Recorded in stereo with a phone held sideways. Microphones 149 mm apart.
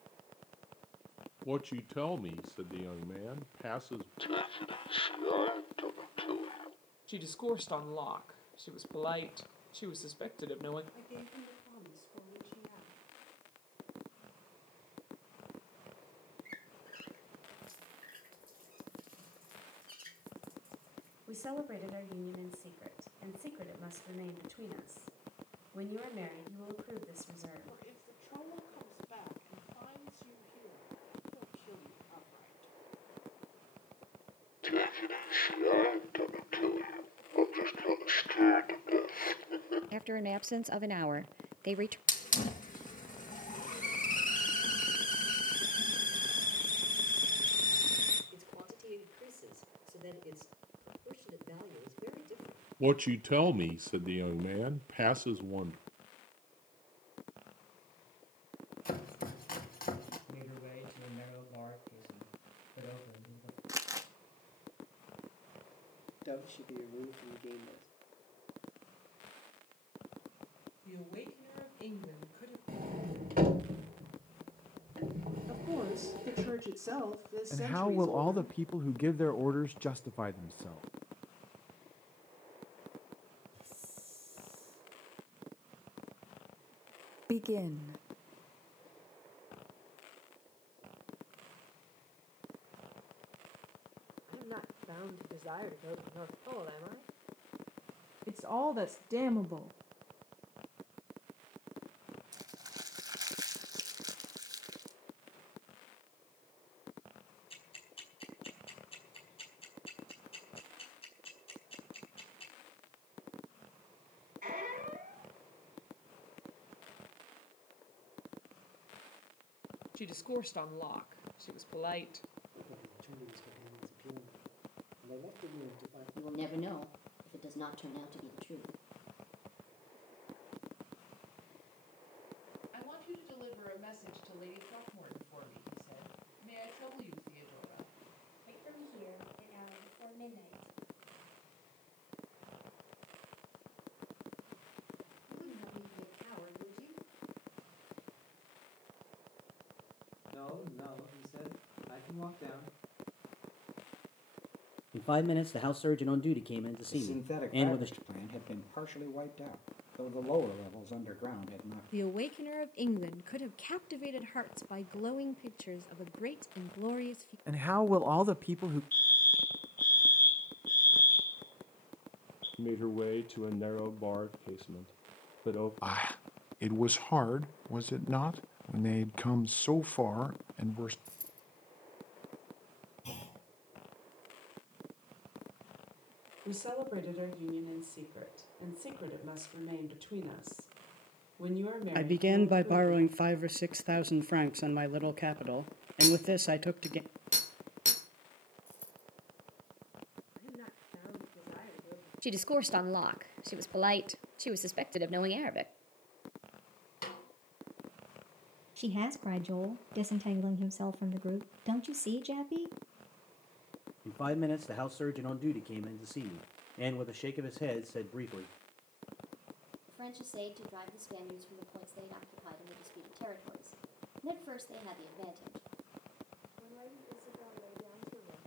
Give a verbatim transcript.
What you tell me, said the young man, passes... She discoursed on Locke. She was polite. She was suspected of knowing... I gave him the funds for reaching out. We celebrated our union in secret, and secret it must remain between us. When you are married, you will approve this reserve. For if the Troll comes back and finds you here, he'll kill you outright. I'm gonna kill you. I'm just kinda scared to death. After an absence of an hour, they returned. Its quantity increases, so that its proportionate value is very different. What you tell me, said the young man, passes wonder. Made her way to a narrow guard prison that opened in the... Dove should be removed from the game list. The Awakener of England could have... Of course, the church itself is... And how will all the people who give their orders justify themselves? Begin. I'm not bound to desire to go to the North Pole, am I? It's all that's damnable. She discoursed on Locke. She was polite. You will never know if it does not turn out to be the truth. I want you to deliver a message to Lady Throckmorton for me, he said. May I trouble you, Theodora? Wait for me here an hour before midnight. You wouldn't want me to be a coward, would you? No, no, he said. I can walk down. In five minutes, the house surgeon on duty came in to see me. The synthetic garbage plant had been partially wiped out, though the lower levels underground had not. The Awakener of England could have captivated hearts by glowing pictures of a great and glorious future. And how will all the people who... made her way to a narrow barred casement, but open... Ah, it was hard, was it not, when they had come so far and were... We celebrated our union in secret, and secret it must remain between us. When you are married... I began by borrowing five or six thousand francs on my little capital, and with this I took to gain... She discoursed on Locke. She was polite. She was suspected of knowing Arabic. She has, cried Joel, disentangling himself from the group. Don't you see, Jappy? In five minutes, the house surgeon on duty came in to see me, and with a shake of his head, said briefly, The French essayed to drive the Spaniards from the points they had occupied in the disputed territories, and at first they had the advantage. When Lady Isabel lay down to rest,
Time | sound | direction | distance
1.4 | a man speaking | centre (ahead or behind) | 0.7 m
4.2 | laughter | 35° left (ahead or behind) | 0.5 m
7.1 | a woman speaking | 35° left (ahead or behind) | 1.5 m
10.9 | a woman speaking | 60° left (ahead or behind) | 6 m
16.4 | a squeak | 70° right (ahead or behind) | 2.5 m
21.3 | a woman speaking | 15° right (ahead or behind) | 6 m
27.7 | a woman speaking | 50° left (ahead or behind) | 4 m
34.6 | laughter | 75° left (ahead or behind) | 0.7 m
39.9 | a woman speaking | 70° right (ahead or behind) | 0.5 m
42.1 | a hiss | 60° left (ahead or behind) | 2 m
48.3 | a man speaking | 80° right | 5 m
52.8 | a man speaking | 65° right (ahead or behind) | 0.6 m
58.9 | chopping | 75° left (ahead or behind) | 2.5 m
60.3 | a man speaking | 70° left (ahead or behind) | 7.5 m
63.7 | crumpling | 20° right (ahead or behind) | 1.2 m
66.2 | a man speaking | 50° left (ahead or behind) | 2.5 m
70.8 | a woman speaking | 90° left | 7 m
72.7 | a sliding door | 70° right (ahead or behind) | 2 m
75.5 | a woman speaking | 20° right (ahead or behind) | 4 m
77.5 | a man speaking | 10° left (ahead or behind) | 0.5 m
83.5 | a hiss | 40° right (ahead or behind) | 6.5 m
87.3 | a woman speaking | 20° right (ahead or behind) | 0.6 m
94.3 | a woman speaking | 35° right (ahead or behind) | 1.8 m
98.3 | a woman speaking | 20° right (ahead or behind) | 0.9 m
102.3 | crumpling | 25° right (ahead or behind) | 1.5 m
107.5 | ticking | 40° left (ahead or behind) | 4.5 m
114.4 | a squeak | 70° right (ahead or behind) | 3 m
120.0 | a woman speaking | 75° left (ahead or behind) | 1.2 m
122.5 | a man speaking | 75° right (ahead or behind) | 3.5 m
126.2 | a woman speaking | 50° left (ahead or behind) | 2.5 m
132.7 | a woman speaking | 80° left | 9.5 m
138.5 | a woman speaking | 75° left (ahead or behind) | 9.5 m
145.3 | a woman speaking | 75° left (ahead or behind) | 6.5 m
150.3 | a man speaking | 30° left (ahead or behind) | 4.5 m
154.9 | a man speaking | 40° left (ahead or behind) | 0.9 m
156.9 | a man speaking | 50° left (ahead or behind) | 2.5 m
161.9 | a woman speaking | 65° left (ahead or behind) | 0.8 m
167.5 | a man speaking | 15° right (ahead or behind) | 0.5 m
168.9 | a fire alarm | 65° left (ahead or behind) | 3 m
172.6 | a man speaking | 40° left (ahead or behind) | 0.8 m
175.8 | a man speaking | 10° left (ahead or behind) | 0.5 m
181.1 | a dropped coin | 75° right (ahead or behind) | 3.5 m
183.0 | a clunk | 50° left (ahead or behind) | 5 m
186.4 | a woman speaking | 40° right (ahead or behind) | 4.5 m
191.9 | a man speaking | 75° right (ahead or behind) | 0.8 m
196.0 | a clink | 55° right (ahead or behind) | 2.5 m
198.7 | a dropped coin | 15° left (ahead or behind) | 4 m
200.4 | a woman speaking | 80° left | 2.5 m
202.2 | a woman speaking | 70° right (ahead or behind) | 0.7 m
207.0 | a snare drum | 85° left | 4 m
208.8 | a woman speaking | 45° right (ahead or behind) | 1.1 m
214.1 | a man speaking | 20° left (ahead or behind) | 1.0 m
219.9 | a woman speaking | 30° right (ahead or behind) | 4 m
226.6 | a woman speaking | 20° right (ahead or behind) | 5.5 m